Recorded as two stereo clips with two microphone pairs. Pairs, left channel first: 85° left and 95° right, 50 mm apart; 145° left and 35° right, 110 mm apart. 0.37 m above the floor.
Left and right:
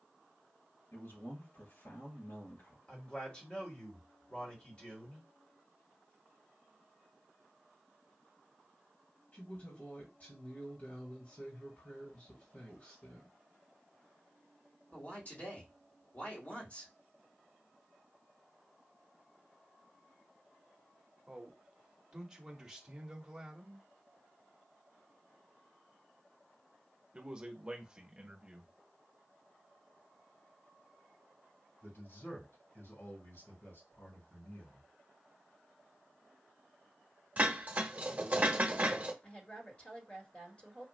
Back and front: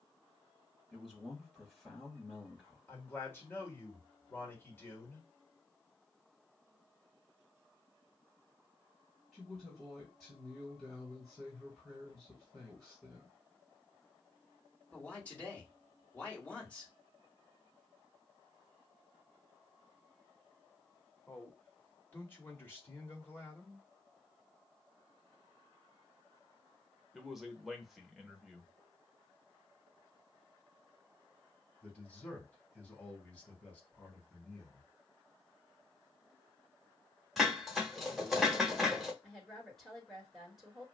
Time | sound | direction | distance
0.9 | a man speaking | 60° left | 2.5 m
2.9 | a man speaking | 110° left | 1.5 m
9.3 | a woman speaking | 55° left | 1.6 m
14.9 | a man speaking | 80° left | 1.6 m
21.3 | a man speaking | 160° right | 0.9 m
27.1 | a man speaking | 120° right | 0.9 m
31.8 | a man speaking | 75° left | 3 m
37.4 | dishes clattering | 120° right | 0.7 m
39.2 | a woman speaking | 60° left | 1.4 m